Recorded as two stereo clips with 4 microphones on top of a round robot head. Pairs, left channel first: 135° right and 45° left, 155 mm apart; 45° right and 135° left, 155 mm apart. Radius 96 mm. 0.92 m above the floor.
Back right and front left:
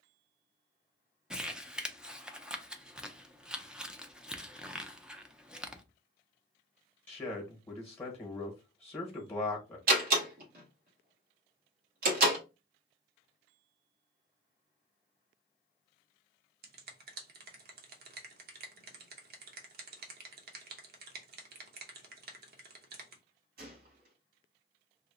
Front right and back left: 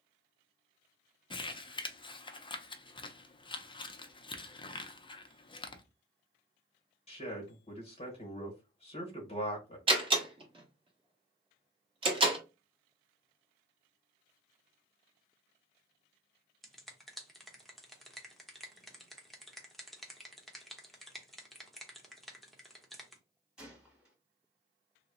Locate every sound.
1.3 s crumpling: 35° right, 0.5 m
7.1 s a man speaking: 65° right, 1.0 m
9.9 s a door slam: 75° left, 1.2 m
16.6 s a finger snap: 45° left, 0.8 m
23.6 s a gunshot: 50° left, 1.8 m